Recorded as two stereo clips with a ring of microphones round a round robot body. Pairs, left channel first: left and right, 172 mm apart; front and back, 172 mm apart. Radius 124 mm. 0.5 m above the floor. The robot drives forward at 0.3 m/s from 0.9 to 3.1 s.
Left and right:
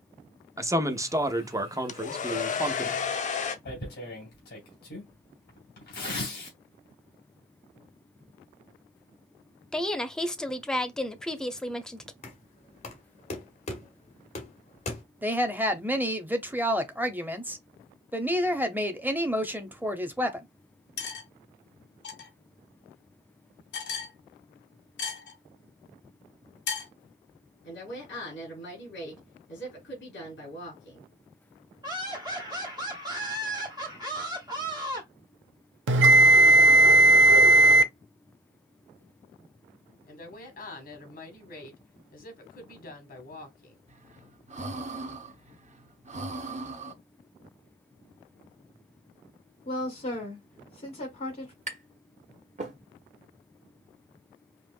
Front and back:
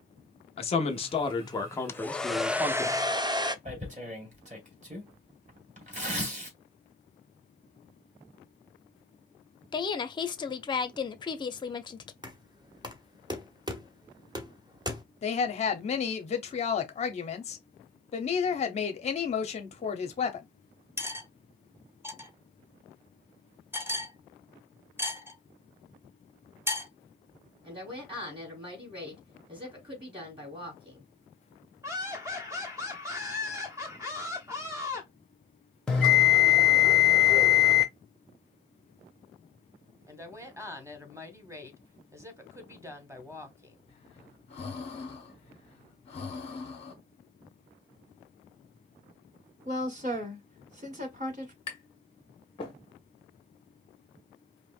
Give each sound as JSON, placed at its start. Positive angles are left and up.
{"t": 0.6, "sound": "a man speaking", "azimuth_deg": -25, "distance_m": 0.8}
{"t": 1.9, "sound": "a hair dryer", "azimuth_deg": 70, "distance_m": 0.6}
{"t": 3.6, "sound": "tearing paper", "azimuth_deg": 135, "distance_m": 2.5}
{"t": 9.7, "sound": "a woman speaking", "azimuth_deg": 10, "distance_m": 0.7}
{"t": 12.2, "sound": "knocking", "azimuth_deg": 120, "distance_m": 1.2}
{"t": 15.2, "sound": "a woman speaking", "azimuth_deg": -15, "distance_m": 0.8}
{"t": 21.0, "sound": "cutlery clinking", "azimuth_deg": 105, "distance_m": 1.1}
{"t": 27.6, "sound": "a woman speaking", "azimuth_deg": 120, "distance_m": 3.0}
{"t": 31.8, "sound": "laughter", "azimuth_deg": -125, "distance_m": 1.0}
{"t": 35.9, "sound": "a bell", "azimuth_deg": -85, "distance_m": 0.6}
{"t": 40.1, "sound": "a woman speaking", "azimuth_deg": 110, "distance_m": 1.5}
{"t": 43.9, "sound": "breathing", "azimuth_deg": -50, "distance_m": 0.8}
{"t": 49.6, "sound": "a woman speaking", "azimuth_deg": 145, "distance_m": 2.0}
{"t": 51.7, "sound": "tapping", "azimuth_deg": -60, "distance_m": 1.2}